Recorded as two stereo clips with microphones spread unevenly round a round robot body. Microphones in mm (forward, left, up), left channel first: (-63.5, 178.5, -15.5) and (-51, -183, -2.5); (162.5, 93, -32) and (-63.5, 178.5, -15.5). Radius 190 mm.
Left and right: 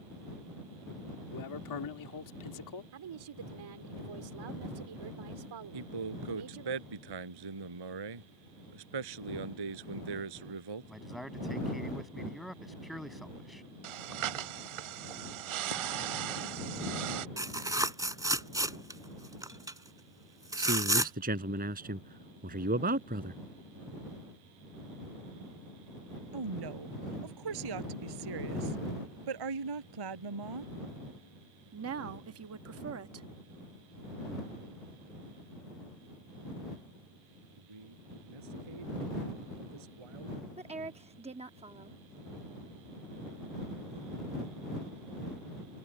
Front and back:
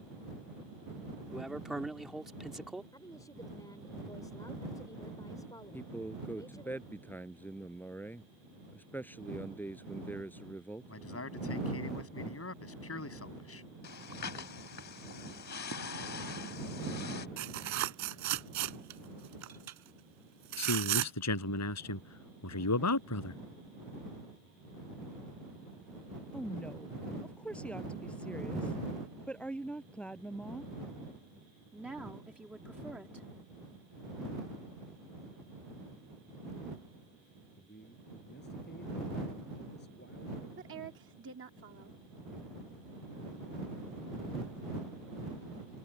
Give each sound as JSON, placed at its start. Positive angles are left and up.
{"t": 1.3, "sound": "a man speaking", "azimuth_deg": 70}
{"t": 2.9, "sound": "a woman speaking", "azimuth_deg": -100}
{"t": 5.7, "sound": "a man speaking", "azimuth_deg": -105}
{"t": 10.9, "sound": "a man speaking", "azimuth_deg": 0}
{"t": 13.8, "sound": "breathing", "azimuth_deg": -70}
{"t": 17.4, "sound": "tearing paper", "azimuth_deg": -170}
{"t": 20.6, "sound": "a man speaking", "azimuth_deg": -20}
{"t": 26.3, "sound": "a woman speaking", "azimuth_deg": -110}
{"t": 31.7, "sound": "a woman speaking", "azimuth_deg": -110}
{"t": 37.6, "sound": "a man speaking", "azimuth_deg": -85}
{"t": 40.6, "sound": "a woman speaking", "azimuth_deg": -160}